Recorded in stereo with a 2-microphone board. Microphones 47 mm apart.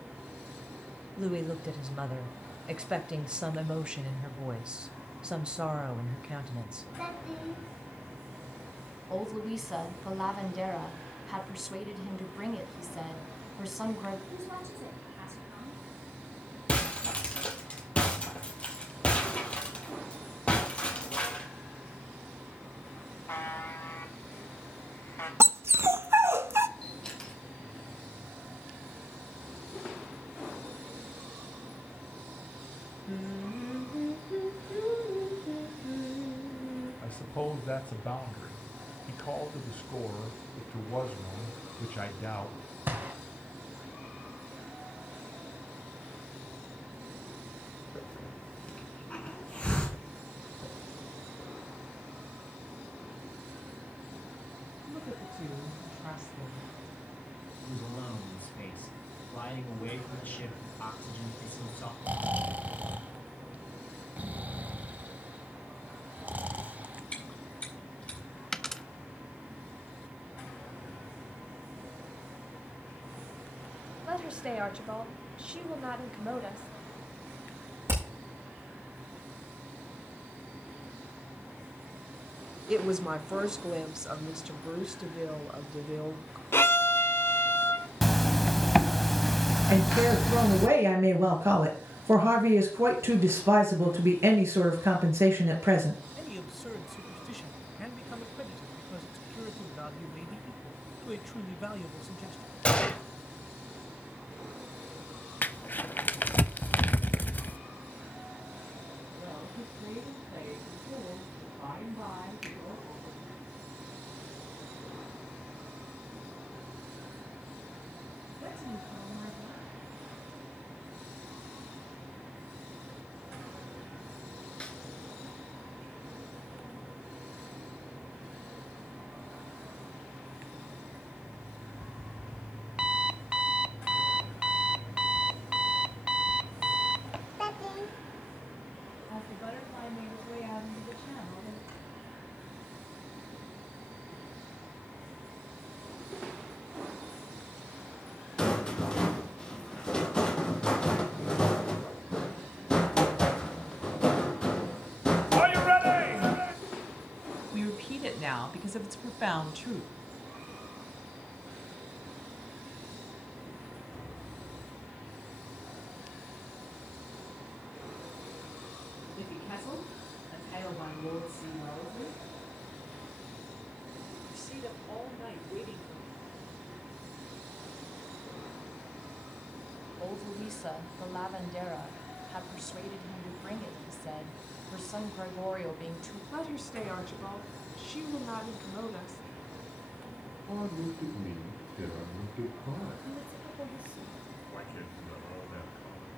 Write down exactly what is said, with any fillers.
Louis looked at his mother, expecting some emotion in her voice, some sorrow in her countenance. Daddy. Old Luisa, the lavandera, had persuaded him to bring it, he said, for some grub. Whose watch is it? asked I suppose that's a boundary. He called to the scorer, if there was one, which I doubt. Look at the two and trust them. He was alone in space, gliding away from the ship with oxygen hissing softly. Let her stay, Archibald. She will not incommode us. It was my first glimpse of Mister Bruce DeVille of DeVille. A chair thrown away, I may well call it, for Harvey is quite too despisable to be any sort of compensation at present. Any absurd superstition can become accredited because its curative value may be equal to a truly valuable suggestion. Now because of its profound truth. Liffey Castle, a tale by Lord C. Wellesley. We stayed up all night waiting for you. Old Luisa, the lavandera, had persuaded him to bring it, he said, for some Gregorio being too... Let her stay, Archibald. She will not incommode us. Oh, look at me. Did I look at her? Why can't you let all that color?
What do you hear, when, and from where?
1.2 s a woman speaking: 20° right (ahead or behind), 1.2 m
7.0 s a child speaking: 15° right (ahead or behind), 2.0 m
9.1 s a woman speaking: 5° right (ahead or behind), 1.9 m
14.3 s a woman speaking: 75° right (ahead or behind), 4 m
16.7 s breaking glass: 25° left (ahead or behind), 3.5 m
23.3 s a buzzer: 55° left (ahead or behind), 2 m
25.4 s a dog barking: 65° right (ahead or behind), 0.6 m
26.8 s a camera shutter: 15° left (ahead or behind), 4 m
33.1 s singing: 10° left (ahead or behind), 2 m
37.0 s a man speaking: 30° left (ahead or behind), 1.1 m
42.9 s a gunshot: 50° right (ahead or behind), 2 m
48.0 s a hiss: 25° left (ahead or behind), 3 m
54.9 s a woman speaking: 25° right (ahead or behind), 1.8 m
57.6 s a man speaking: 40° left (ahead or behind), 3 m
62.0 s snoring: 35° right (ahead or behind), 0.7 m
67.1 s chewing: 25° left (ahead or behind), 7 m
68.5 s a dropped coin: 10° left (ahead or behind), 0.6 m
74.1 s a woman speaking: 25° right (ahead or behind), 1.2 m
77.9 s hammering: 65° right (ahead or behind), 7 m
82.7 s a woman speaking: 15° right (ahead or behind), 0.9 m
86.5 s a violin: 60° left (ahead or behind), 0.6 m
88.0 s a zipper: centre (ahead or behind), 0.7 m
89.7 s a woman speaking: 75° right (ahead or behind), 4 m
96.2 s a man speaking: centre (ahead or behind), 0.9 m
102.7 s a gunshot: 25° left (ahead or behind), 1.1 m
105.4 s crumpling: 40° left (ahead or behind), 0.5 m
109.2 s a woman speaking: 80° right, 5 m
112.4 s a finger snap: 5° right (ahead or behind), 3 m
118.4 s a woman speaking: 60° right (ahead or behind), 3.5 m
124.6 s a snare drum: 20° left (ahead or behind), 1.2 m
131.2 s an alarm clock: 20° right (ahead or behind), 0.7 m
137.4 s a child speaking: 10° left (ahead or behind), 0.6 m
139.1 s a woman speaking: 35° left (ahead or behind), 3.5 m
141.7 s snoring: 70° right (ahead or behind), 6.5 m
148.4 s a rattle: 20° left (ahead or behind), 2 m
155.4 s a shout: 35° right (ahead or behind), 1.0 m
157.5 s a woman speaking: 5° right (ahead or behind), 1.3 m
163.9 s an explosion: 15° left (ahead or behind), 8 m
169.1 s a woman speaking: 55° left (ahead or behind), 4 m
174.2 s a woman speaking: 5° left (ahead or behind), 7 m
180.0 s a woman speaking: 10° left (ahead or behind), 1.4 m
186.3 s a woman speaking: centre (ahead or behind), 2.0 m
190.5 s a man speaking: 45° right (ahead or behind), 5.5 m
193.1 s a woman speaking: 35° right (ahead or behind), 1.5 m
194.5 s a man speaking: 65° left (ahead or behind), 3.5 m